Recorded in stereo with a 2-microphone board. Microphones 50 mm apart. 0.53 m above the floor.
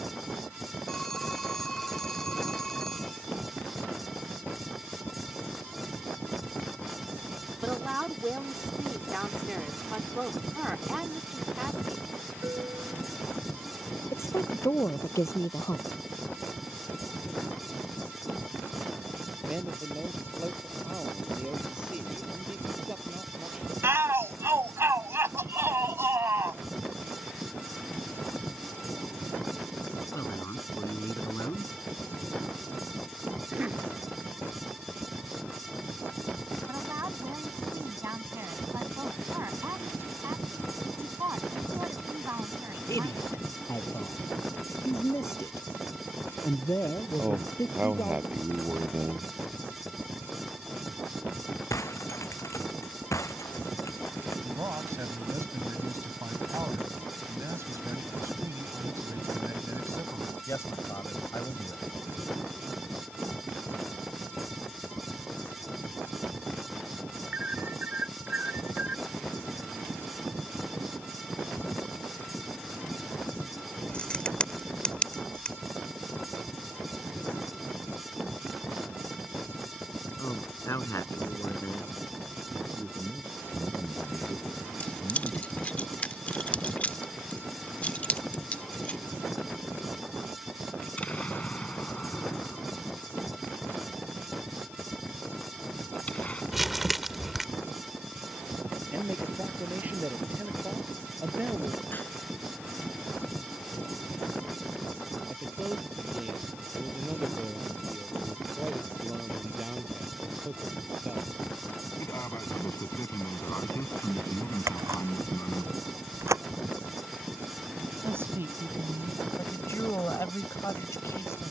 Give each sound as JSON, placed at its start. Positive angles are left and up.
{"t": 0.9, "sound": "a phone ringing", "side_deg": 10}
{"t": 7.6, "sound": "a woman speaking", "side_deg": -15}
{"t": 12.4, "sound": "a piano", "side_deg": -85}
{"t": 14.1, "sound": "a woman speaking", "side_deg": 70}
{"t": 19.4, "sound": "a man speaking", "side_deg": -15}
{"t": 23.8, "sound": "a shout", "side_deg": -60}
{"t": 30.1, "sound": "a man speaking", "side_deg": 80}
{"t": 33.4, "sound": "a cough", "side_deg": -30}
{"t": 36.7, "sound": "a woman speaking", "side_deg": -50}
{"t": 42.9, "sound": "a man speaking", "side_deg": 70}
{"t": 47.2, "sound": "a man speaking", "side_deg": -25}
{"t": 51.7, "sound": "breaking glass", "side_deg": 80}
{"t": 54.4, "sound": "a man speaking", "side_deg": -70}
{"t": 60.5, "sound": "a man speaking", "side_deg": 70}
{"t": 67.3, "sound": "an alarm", "side_deg": -35}
{"t": 73.9, "sound": "a crack", "side_deg": 20}
{"t": 80.2, "sound": "a man speaking", "side_deg": 80}
{"t": 82.6, "sound": "a man speaking", "side_deg": 15}
{"t": 84.8, "sound": "keys jangling", "side_deg": 30}
{"t": 90.8, "sound": "an explosion", "side_deg": 30}
{"t": 96.5, "sound": "crumpling", "side_deg": 0}
{"t": 98.9, "sound": "a man speaking", "side_deg": -30}
{"t": 101.9, "sound": "dishes clattering", "side_deg": 40}
{"t": 105.3, "sound": "a man speaking", "side_deg": -15}
{"t": 112.0, "sound": "a man speaking", "side_deg": 60}
{"t": 114.7, "sound": "a camera shutter", "side_deg": -75}
{"t": 118.0, "sound": "a woman speaking", "side_deg": -55}
{"t": 119.4, "sound": "a woman speaking", "side_deg": 65}